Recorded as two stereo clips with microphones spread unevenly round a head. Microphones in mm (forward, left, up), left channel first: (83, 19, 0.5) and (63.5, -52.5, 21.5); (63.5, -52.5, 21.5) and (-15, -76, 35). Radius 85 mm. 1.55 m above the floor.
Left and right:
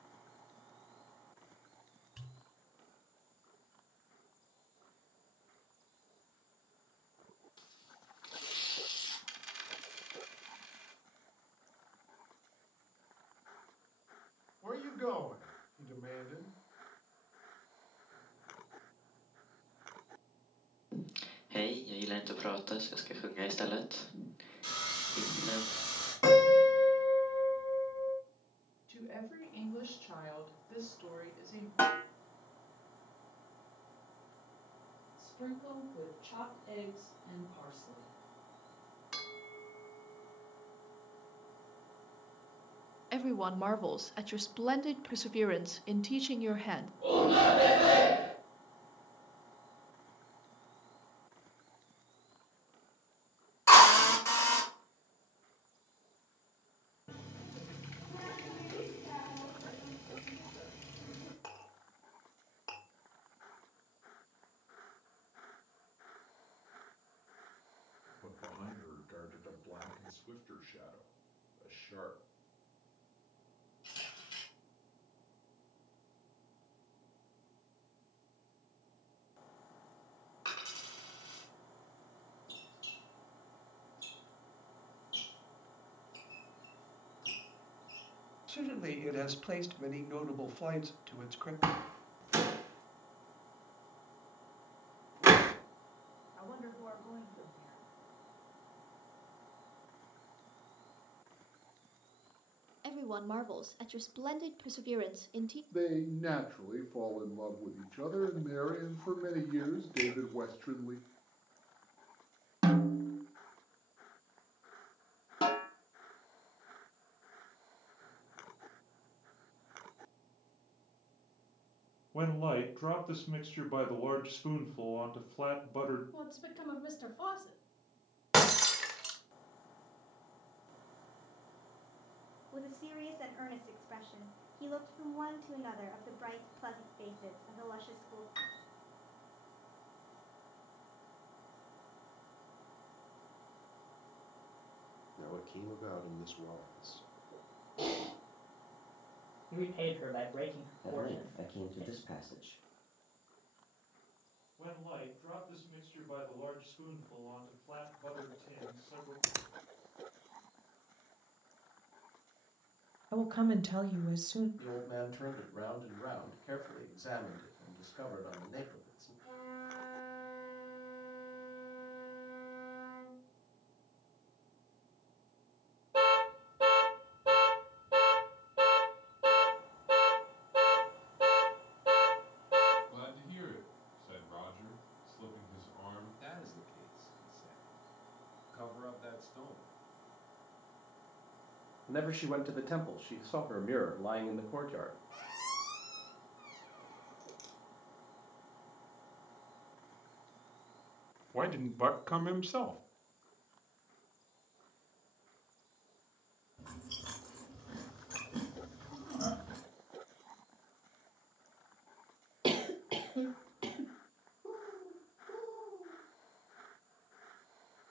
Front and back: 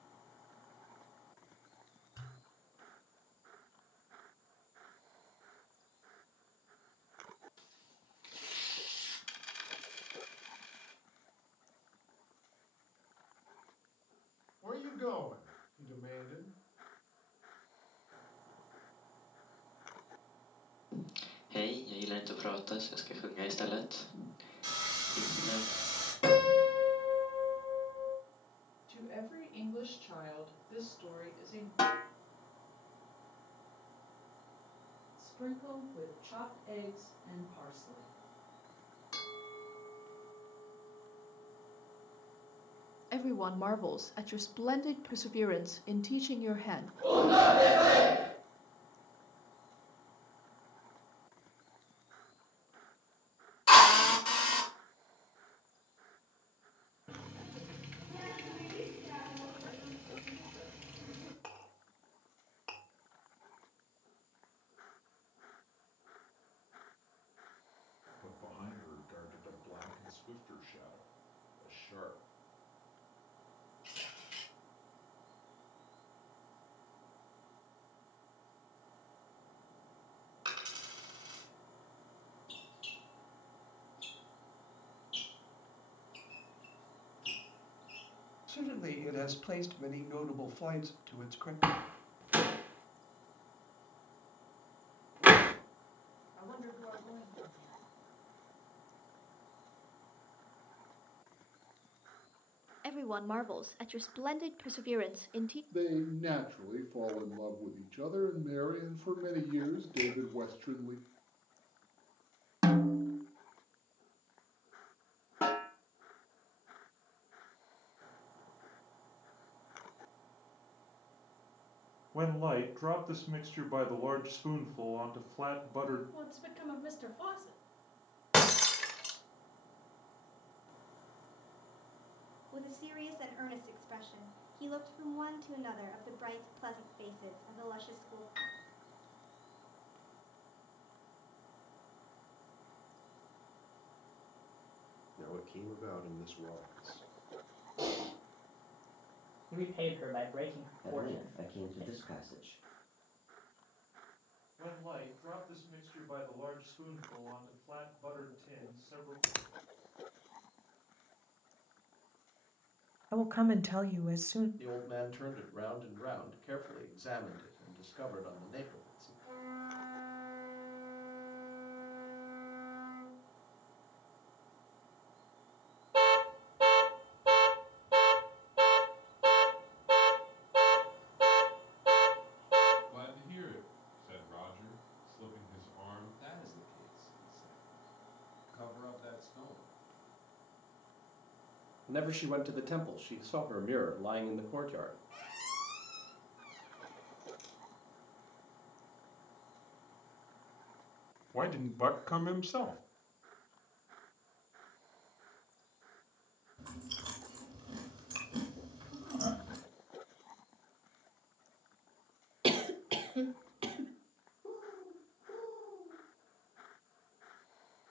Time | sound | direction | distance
2.2 | a pop | 25° right | 2.5 m
7.6 | tearing paper | 70° left | 1.2 m
9.3 | a dropped coin | 60° right | 1.3 m
14.6 | a man speaking | straight ahead | 2.5 m
20.9 | singing | 5° right | 1.3 m
24.6 | sawing | 135° left | 2.5 m
26.2 | a piano | 25° left | 2.5 m
28.9 | a woman speaking | 20° left | 5 m
31.8 | a snare drum | 5° left | 1.7 m
35.2 | a woman speaking | 110° left | 2.5 m
39.1 | a bell | 20° right | 3 m
43.1 | a woman speaking | 35° right | 0.6 m
47.0 | a shout | 115° left | 4.5 m
53.7 | a drill | 20° left | 2.5 m
57.1 | a running tap | 145° left | 0.5 m
61.4 | a clink | 115° left | 0.9 m
68.2 | a man speaking | 20° left | 4 m
73.8 | a camera shutter | 60° left | 3 m
80.5 | a dropped coin | 150° left | 3 m
82.5 | a squeak | 35° left | 5 m
88.5 | a man speaking | 30° right | 1.5 m
91.6 | a door slam | 110° right | 0.7 m
96.4 | a woman speaking | 15° left | 3 m
102.8 | a woman speaking | 85° right | 0.5 m
105.7 | a man speaking | 165° left | 0.9 m
110.0 | a finger snap | 5° right | 2 m
112.6 | a snare drum | 135° right | 1.0 m
115.4 | a snare drum | 95° left | 1.1 m
122.1 | a man speaking | 130° left | 1.0 m
126.1 | a woman speaking | 50° left | 1.7 m
128.3 | breaking glass | 70° right | 1.2 m
132.5 | a woman speaking | 170° right | 0.9 m
138.3 | a piano | 65° left | 1.9 m
145.2 | a man speaking | 65° left | 1.1 m
147.8 | typing on a keyboard | 125° left | 3.5 m
149.5 | a man speaking | 130° left | 1.5 m
150.8 | a man speaking | 75° left | 0.9 m
154.6 | a man speaking | 130° left | 2.5 m
159.2 | a finger snap | 60° right | 0.5 m
163.1 | a woman speaking | 105° right | 0.7 m
164.6 | a man speaking | 40° left | 3.5 m
169.2 | a flute | 130° left | 3 m
175.9 | an alarm | 155° right | 0.9 m
182.9 | a man speaking | 80° left | 3.5 m
186.2 | a man speaking | 5° right | 3.5 m
191.9 | a man speaking | 155° left | 0.9 m
195.1 | a squeak | 40° left | 1.8 m
201.3 | a man speaking | 35° right | 1.3 m
206.6 | chewing | 160° left | 3 m
212.4 | a cough | 165° right | 0.9 m
214.4 | a bird | 10° left | 5 m